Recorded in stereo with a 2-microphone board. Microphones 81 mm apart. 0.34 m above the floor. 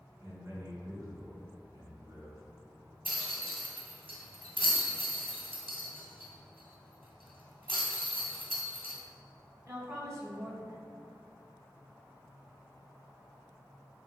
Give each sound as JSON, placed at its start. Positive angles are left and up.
{"t": 0.2, "sound": "a man speaking", "side_deg": -40, "distance_m": 2.5}
{"t": 3.0, "sound": "a rattle", "side_deg": -20, "distance_m": 1.7}
{"t": 9.7, "sound": "a woman speaking", "side_deg": -35, "distance_m": 2.5}